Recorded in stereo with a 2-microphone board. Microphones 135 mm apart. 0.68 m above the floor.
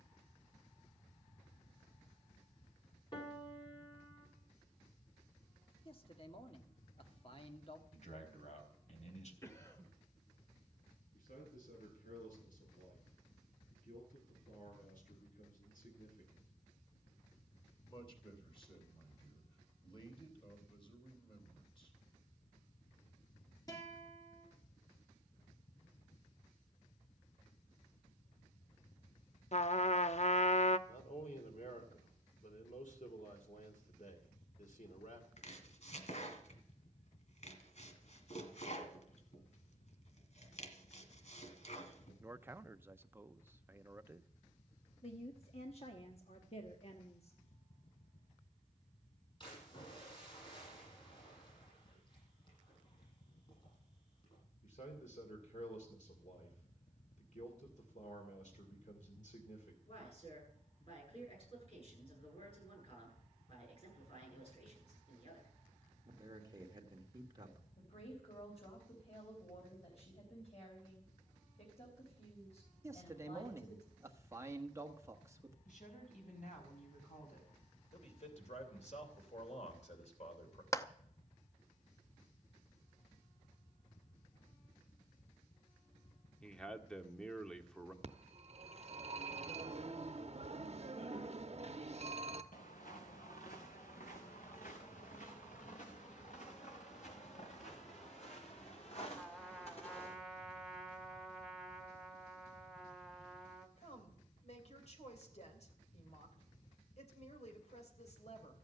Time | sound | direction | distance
3.1 | a piano | 35° left (ahead or behind) | 2 m
5.8 | a man speaking | 45° left (ahead or behind) | 1.4 m
7.9 | a man speaking | 60° left (ahead or behind) | 3 m
9.4 | a cough | 20° left (ahead or behind) | 2.5 m
11.1 | a man speaking | 75° left (ahead or behind) | 8 m
17.9 | a man speaking | 40° left (ahead or behind) | 3 m
23.7 | a guitar | 25° left (ahead or behind) | 4.5 m
29.5 | a trumpet | 55° left (ahead or behind) | 0.6 m
30.9 | a man speaking | 65° left (ahead or behind) | 2.5 m
35.4 | chopping | 55° left (ahead or behind) | 1.8 m
42.2 | a man speaking | 15° right (ahead or behind) | 0.5 m
45.0 | a woman speaking | 50° left (ahead or behind) | 1.2 m
49.4 | a splash | 35° left (ahead or behind) | 9.5 m
54.6 | a man speaking | 65° left (ahead or behind) | 2.5 m
59.9 | a man speaking | 45° left (ahead or behind) | 10 m
66.0 | a man speaking | 30° right (ahead or behind) | 2.0 m
67.8 | a woman speaking | 50° left (ahead or behind) | 4 m
72.8 | a man speaking | 20° right (ahead or behind) | 1.3 m
75.7 | a woman speaking | 65° left (ahead or behind) | 5 m
77.9 | a man speaking | 55° left (ahead or behind) | 3 m
80.7 | a clap | 25° left (ahead or behind) | 0.6 m
86.4 | a man speaking | 5° left (ahead or behind) | 1.3 m
88.0 | a phone ringing | 50° right (ahead or behind) | 0.8 m
92.5 | footsteps | 75° left (ahead or behind) | 3 m
99.2 | a trumpet | 5° left (ahead or behind) | 1.4 m
103.8 | a woman speaking | 55° left (ahead or behind) | 3.5 m